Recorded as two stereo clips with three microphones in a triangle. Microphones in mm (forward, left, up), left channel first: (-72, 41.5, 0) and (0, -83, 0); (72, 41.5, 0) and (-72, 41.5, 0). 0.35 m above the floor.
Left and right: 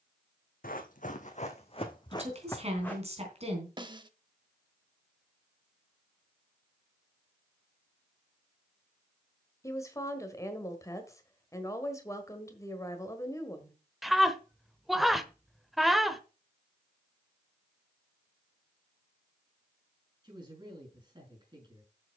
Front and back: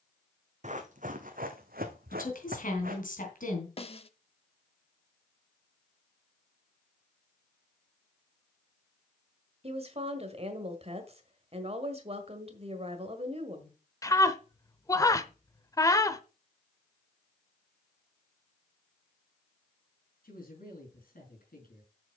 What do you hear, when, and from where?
0.6 s running footsteps: 140° left, 1.6 m; by 3.0 s 160° right, 1.8 m
2.1 s a woman speaking: 15° right, 3.5 m
3.8 s a snare drum: 20° right, 0.7 m
9.6 s a woman speaking: straight behind, 1.5 m
14.0 s a scream: 30° left, 0.9 m
20.2 s a man speaking: straight ahead, 5.5 m